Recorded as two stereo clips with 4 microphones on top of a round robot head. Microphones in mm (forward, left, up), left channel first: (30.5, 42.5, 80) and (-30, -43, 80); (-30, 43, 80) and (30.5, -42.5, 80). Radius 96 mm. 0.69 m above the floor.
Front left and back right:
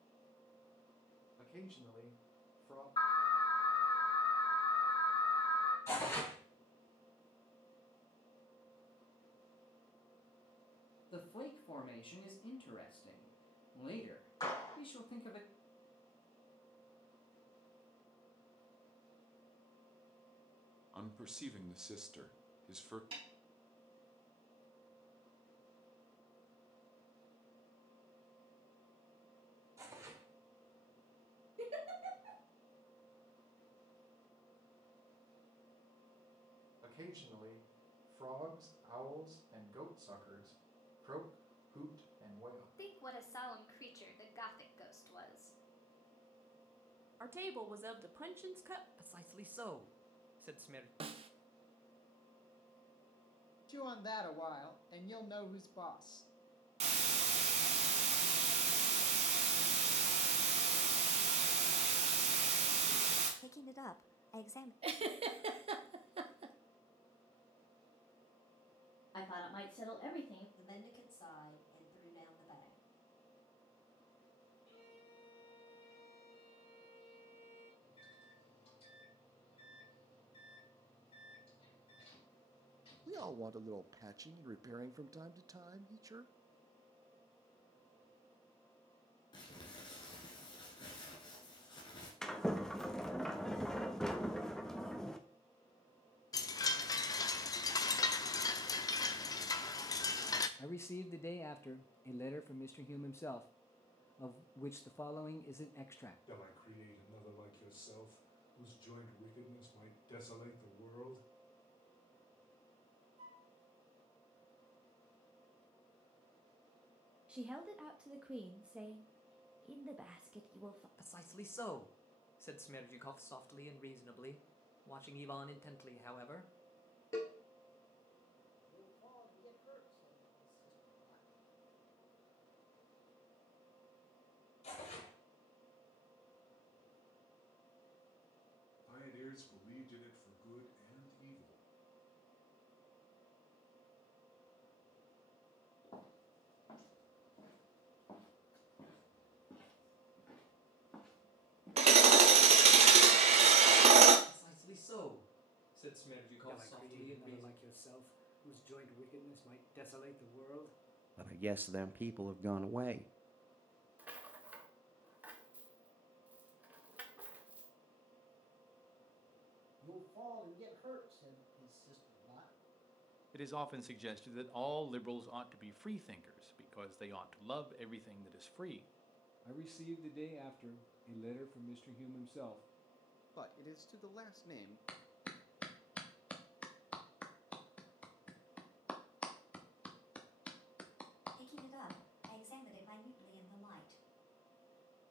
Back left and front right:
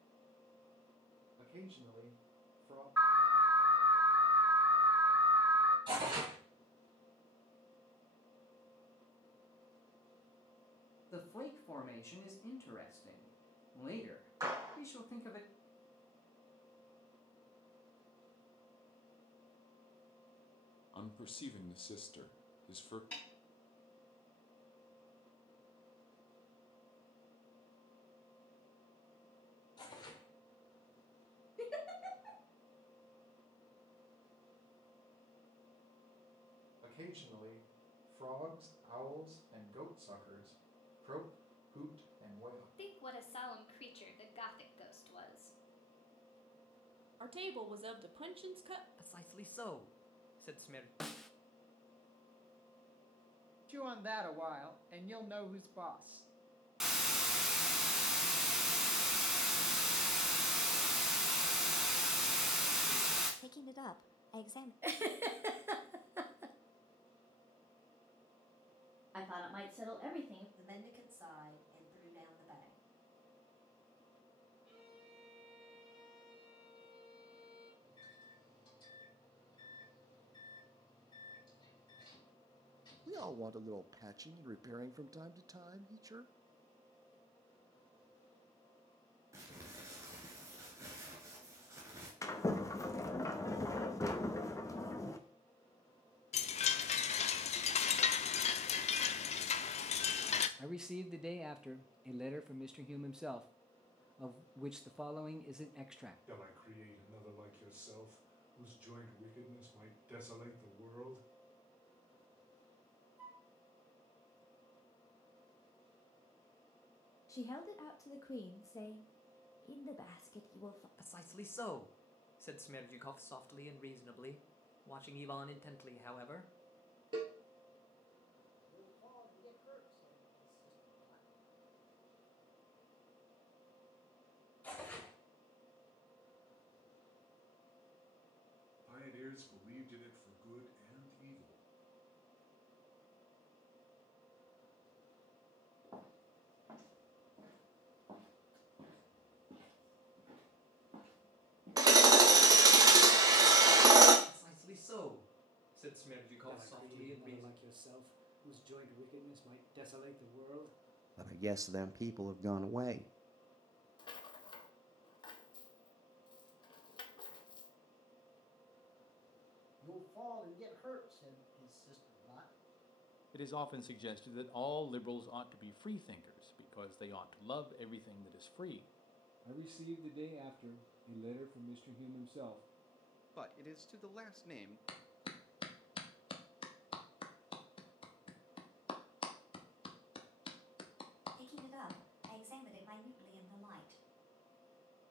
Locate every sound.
1.4 s a man speaking: 25° right, 1.7 m
3.0 s an alarm: 20° left, 5 m
5.9 s tearing paper: 10° right, 3 m
11.1 s a man speaking: 70° left, 1.6 m
14.4 s a gunshot: straight ahead, 4.5 m
20.9 s a man speaking: 150° left, 1.2 m
23.1 s a snare drum: 160° right, 3.5 m
29.8 s tearing paper: 175° left, 1.5 m
31.6 s a giggle: 150° right, 2 m
36.8 s a man speaking: 75° right, 3.5 m
42.8 s a woman speaking: 110° left, 1.8 m
47.2 s a woman speaking: 60° right, 1.2 m
49.0 s a man speaking: 175° right, 1.0 m
51.0 s a snare drum: 145° right, 0.7 m
53.7 s a woman speaking: 20° left, 1.2 m
56.8 s a hiss: 140° right, 1.4 m
63.4 s a woman speaking: 100° left, 0.7 m
64.8 s a giggle: 120° right, 1.1 m
69.1 s a woman speaking: 20° left, 1.7 m
70.6 s a woman speaking: 15° left, 5 m
74.7 s a violin: 25° left, 3.5 m
77.8 s a microwave: 80° left, 4.5 m
83.1 s a man speaking: 90° right, 0.7 m
89.3 s crumpling: 10° left, 2 m
92.2 s a sliding door: 135° left, 1.2 m
96.3 s a chime: 110° left, 0.5 m
100.6 s a man speaking: 20° left, 0.8 m
106.3 s a man speaking: 20° left, 4.5 m
113.2 s a flute: 125° right, 3 m
117.3 s a woman speaking: 160° left, 1.0 m
121.0 s a man speaking: 90° left, 1.2 m
127.1 s a cowbell: 5° right, 3 m
128.7 s a man speaking: 90° left, 4 m
134.6 s tearing paper: 50° left, 2 m
138.8 s a man speaking: 5° left, 5 m
145.8 s footsteps: 10° left, 4.5 m; by 152.5 s 45° right, 3 m
151.8 s hammering: 110° right, 0.9 m
154.3 s a man speaking: 20° left, 4 m
156.5 s a man speaking: 15° right, 1.6 m
161.2 s a man speaking: 70° right, 0.6 m
164.0 s a rattle: 160° left, 1.0 m
169.8 s a man speaking: 140° right, 3.5 m
173.3 s a man speaking: 150° left, 0.7 m
179.4 s a man speaking: 30° right, 0.8 m
183.4 s a man speaking: 45° left, 0.7 m
184.9 s a clap: 130° left, 1.2 m
191.3 s a woman speaking: 15° left, 5 m